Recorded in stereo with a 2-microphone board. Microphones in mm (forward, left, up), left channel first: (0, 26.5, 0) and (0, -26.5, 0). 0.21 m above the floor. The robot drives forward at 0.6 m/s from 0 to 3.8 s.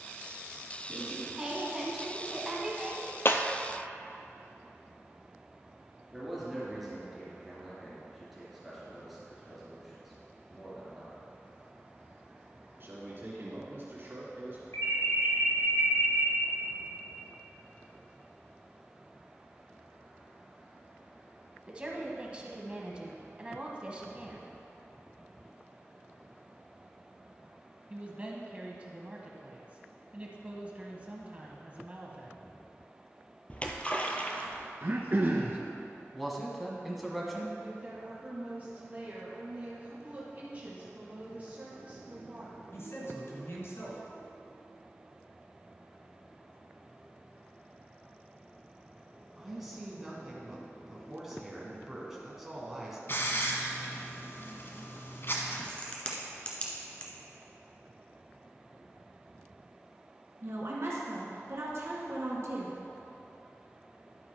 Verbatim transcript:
Did you pay attention to everything? There was no reason that David Cameron should take special notice of his resolutions, more than eleven. Shall we take him up, Mister Sharp first? But Germany thinks she can manage him, and I won't say she can't. He was then carried to the marketplace and exposed during some time as a malefactor. Was it an insurrection? With their uppermost layer only a couple of inches below the surface of the water. He said so to me himself. I see nothing but the horsehair and the birch. That's all I see. No, I must go, but I'll tell you what I'll do.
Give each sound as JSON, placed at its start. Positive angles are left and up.
{"t": 0.9, "sound": "a woman speaking", "side_deg": -5, "distance_m": 2.5}
{"t": 3.2, "sound": "breaking glass", "side_deg": 50, "distance_m": 0.5}
{"t": 6.1, "sound": "a man speaking", "side_deg": -5, "distance_m": 2.5}
{"t": 12.8, "sound": "a man speaking", "side_deg": -45, "distance_m": 2.0}
{"t": 14.7, "sound": "an alarm", "side_deg": 70, "distance_m": 2.5}
{"t": 21.7, "sound": "a woman speaking", "side_deg": -20, "distance_m": 1.1}
{"t": 27.9, "sound": "a man speaking", "side_deg": -25, "distance_m": 1.2}
{"t": 33.5, "sound": "a splash", "side_deg": 25, "distance_m": 0.8}
{"t": 34.8, "sound": "throat clearing", "side_deg": -45, "distance_m": 0.9}
{"t": 36.1, "sound": "a man speaking", "side_deg": 0, "distance_m": 1.4}
{"t": 37.6, "sound": "a woman speaking", "side_deg": -30, "distance_m": 1.3}
{"t": 42.7, "sound": "a man speaking", "side_deg": 55, "distance_m": 2.5}
{"t": 49.4, "sound": "a man speaking", "side_deg": -5, "distance_m": 1.8}
{"t": 53.1, "sound": "a hiss", "side_deg": 50, "distance_m": 1.0}
{"t": 55.6, "sound": "a crack", "side_deg": 20, "distance_m": 1.5}
{"t": 60.4, "sound": "a woman speaking", "side_deg": -60, "distance_m": 2.0}